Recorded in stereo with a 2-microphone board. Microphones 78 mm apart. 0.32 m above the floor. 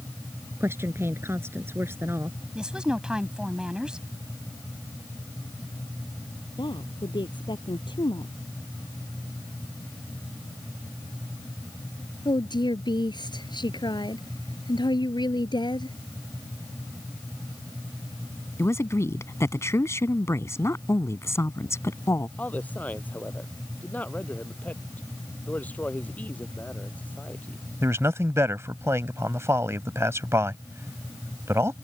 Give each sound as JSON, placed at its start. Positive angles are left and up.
{"t": 0.6, "sound": "a woman speaking", "side_deg": -35}
{"t": 2.5, "sound": "a woman speaking", "side_deg": -10}
{"t": 6.6, "sound": "a woman speaking", "side_deg": 80}
{"t": 12.2, "sound": "a woman speaking", "side_deg": 75}
{"t": 18.6, "sound": "a man speaking", "side_deg": 40}
{"t": 22.4, "sound": "a woman speaking", "side_deg": 20}
{"t": 27.8, "sound": "a man speaking", "side_deg": -35}